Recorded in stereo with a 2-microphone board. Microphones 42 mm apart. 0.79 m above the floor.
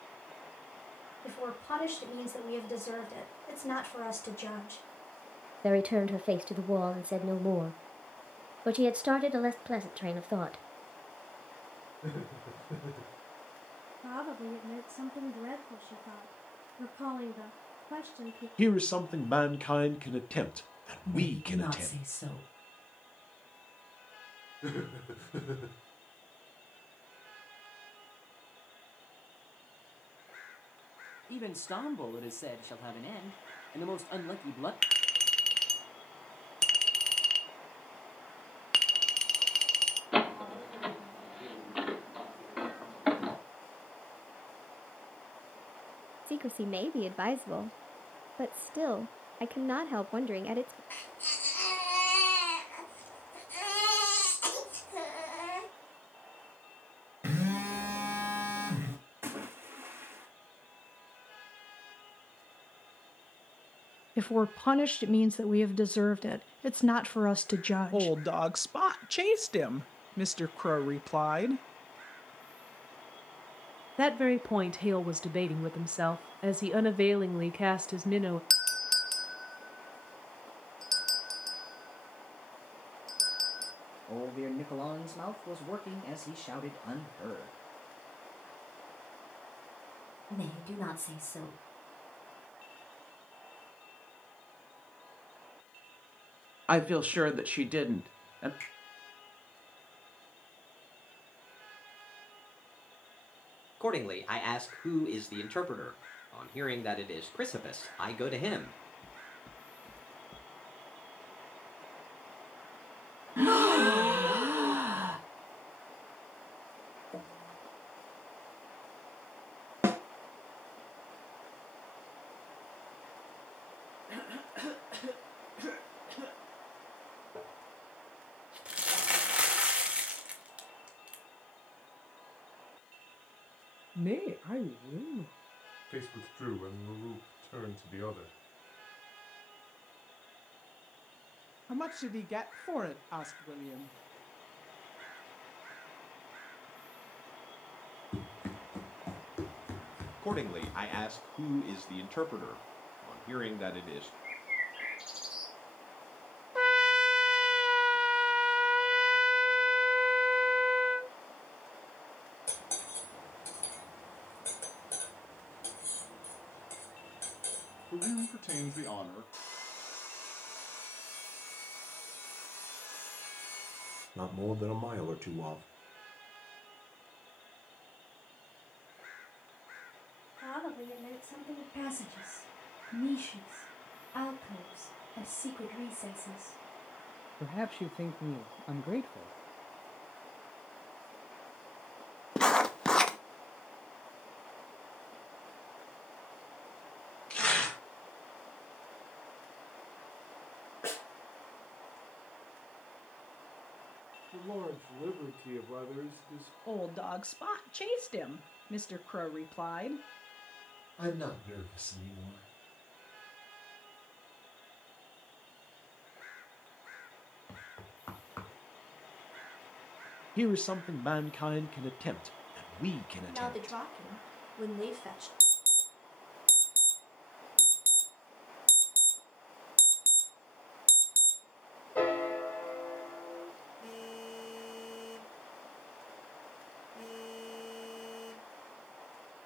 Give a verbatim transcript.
If we're punished, it means that we have deserved it. It's not for us to judge. Mary turned her face to the wall and said no more, but she had started a less pleasant train of thought. Probably it meant something dreadful, she thought, recalling the question people... Here is something mankind can attempt, and we can attempt. Do not say so. Even Stamboul, it is said, shall have an end, and the most unlucky blood... Secrecy may be advisable, but still, I cannot help wondering at its... If we're punished, it means that we have deserved it. It's not for us to judge. Old dog Spot chased him, Mister Crow replied. That very point Hale was debating with himself as he unavailingly cast his minnow. Olvir Nicolon's mouth was working as he shouted unheard. Nay, do not say so. I feel sure that she didn't. And accordingly, I ask who is the interpreter. On hearing that it is Chrysippus, I go to him. Nay, I will. Face withdrew and Maruk turned to the other. How much did he get for it? Asked William. Accordingly, I ask who is the interpreter. On hearing that it is to whom pertains the honor. Not more than a mile or two off. Probably it meant something of passages, niches, alcoves, and secret recesses. Perhaps you think me ungrateful. The large liberty of others is... Old dog Spot chased him, Mister Crow replied. I'm not nervous anymore. Here is something mankind can attempt, and we can attempt. Now the Draken, when they fetched...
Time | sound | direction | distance
1.2 | a woman speaking | 70° left (ahead or behind) | 3.5 m
5.6 | a woman speaking | 30° right (ahead or behind) | 1.0 m
12.0 | laughter | 75° left (ahead or behind) | 2.5 m
14.0 | a woman speaking | 55° right (ahead or behind) | 1.8 m
18.6 | a man speaking | 25° left (ahead or behind) | 1.2 m
21.1 | a woman speaking | 80° left | 4 m
24.6 | laughter | 65° left (ahead or behind) | 3 m
31.3 | a man speaking | 70° left (ahead or behind) | 1.4 m
34.8 | a clink | 15° left (ahead or behind) | 0.7 m
40.1 | a door slam | 5° right (ahead or behind) | 1.6 m
46.3 | a woman speaking | 40° right (ahead or behind) | 0.5 m
50.9 | a baby crying | 50° left (ahead or behind) | 3.5 m
57.2 | a phone buzzing | 70° right (ahead or behind) | 2.5 m
59.2 | a splash | 70° right (ahead or behind) | 2.5 m
64.2 | a woman speaking | 30° left (ahead or behind) | 0.6 m
67.9 | a woman speaking | 5° right (ahead or behind) | 0.5 m
74.0 | a woman speaking | 25° right (ahead or behind) | 0.7 m
78.5 | a doorbell | 10° left (ahead or behind) | 0.8 m
84.1 | a man speaking | 15° left (ahead or behind) | 1.4 m
90.3 | a woman speaking | 60° left (ahead or behind) | 4 m
96.7 | a woman speaking | 35° right (ahead or behind) | 0.9 m
98.6 | a finger snap | 65° left (ahead or behind) | 5.5 m
103.8 | a man speaking | 25° left (ahead or behind) | 2 m
108.6 | footsteps | 50° right (ahead or behind) | 2.5 m
113.4 | a gasp | 60° right (ahead or behind) | 1.9 m
117.1 | dripping | 55° left (ahead or behind) | 4.5 m
119.8 | a snare drum | 70° right (ahead or behind) | 1.2 m
124.1 | a cough | 45° right (ahead or behind) | 2.0 m
127.3 | crumpling | 30° right (ahead or behind) | 2.0 m
133.9 | a woman speaking | 45° right (ahead or behind) | 0.7 m
135.9 | a man speaking | 75° left (ahead or behind) | 3.5 m
141.7 | a woman speaking | 5° right (ahead or behind) | 0.9 m
148.1 | running footsteps | 70° left (ahead or behind) | 3.5 m
150.2 | a man speaking | 25° left (ahead or behind) | 1.2 m
154.2 | a bird | 20° right (ahead or behind) | 2 m
156.6 | a trumpet | 20° right (ahead or behind) | 0.6 m
162.5 | cutlery clinking | 80° left | 2.5 m
167.9 | a man speaking | 65° left (ahead or behind) | 2 m
169.3 | sawing | 70° left (ahead or behind) | 3 m
174.2 | a man speaking | 75° right (ahead or behind) | 2.0 m
180.4 | a woman speaking | 50° left (ahead or behind) | 5.5 m
181.7 | a woman speaking | 60° left (ahead or behind) | 4 m
187.4 | a man speaking | 10° left (ahead or behind) | 0.6 m
192.4 | writing | 15° left (ahead or behind) | 1.1 m
197.3 | tearing paper | 30° left (ahead or behind) | 3 m
200.8 | a snare drum | 85° left | 4.5 m
204.3 | a man speaking | 50° right (ahead or behind) | 2.0 m
206.7 | a woman speaking | 30° left (ahead or behind) | 1.1 m
211.0 | a man speaking | 35° left (ahead or behind) | 4 m
217.5 | knocking | 85° left | 3 m
220.4 | a man speaking | 30° left (ahead or behind) | 0.7 m
223.3 | a woman speaking | 10° right (ahead or behind) | 2.5 m
225.4 | an alarm | 50° right (ahead or behind) | 1.5 m
231.9 | a piano | 40° left (ahead or behind) | 2 m
233.8 | a phone buzzing | 5° left (ahead or behind) | 1.8 m